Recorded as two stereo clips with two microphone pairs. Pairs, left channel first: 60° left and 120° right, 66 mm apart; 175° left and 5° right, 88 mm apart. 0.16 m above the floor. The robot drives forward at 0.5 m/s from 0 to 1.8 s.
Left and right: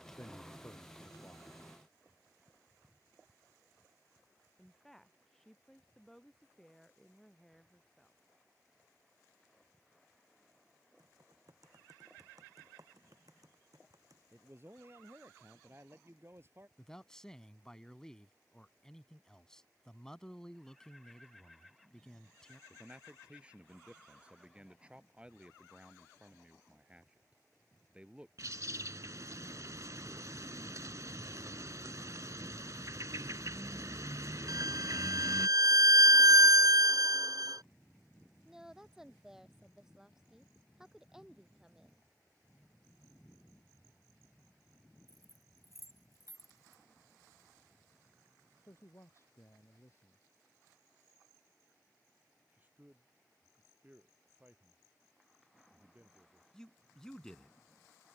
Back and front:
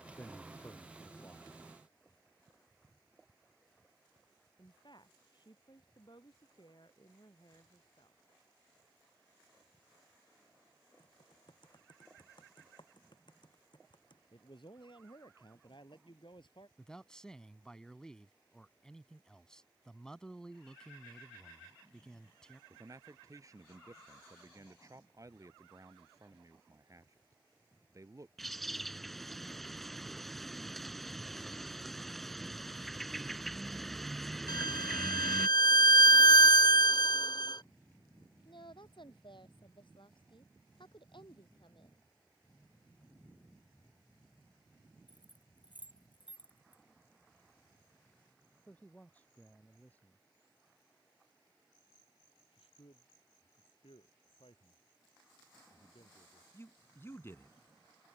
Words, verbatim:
真会说话。In fact, she placed the bogus affair in her hair herself. It was only on her account that I let you go as far... Without saying, by your leave, or anything else, the motherly-looking native woman began tearing... With an affectation of indifference, I began to chop idly at the ground in front of me with my hatchet. They looked... No, that's unfair, said Veslovsky. How could envy come in? So she watched Dan and listened. She stood, the spirit frightened. You, you did it.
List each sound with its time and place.
0.2 s a man speaking: 115° left
4.6 s a woman speaking: 145° left
11.0 s typing on a keyboard: 155° right
14.3 s a man speaking: 170° right
16.8 s a man speaking: 120° left
22.7 s a man speaking: 50° right
28.4 s a bird: 100° right
34.5 s a violin: 150° right
38.5 s a woman speaking: 155° left
45.1 s keys jangling: 155° right
48.6 s a man speaking: 105° left
52.5 s a man speaking: 175° left
56.5 s a man speaking: 135° left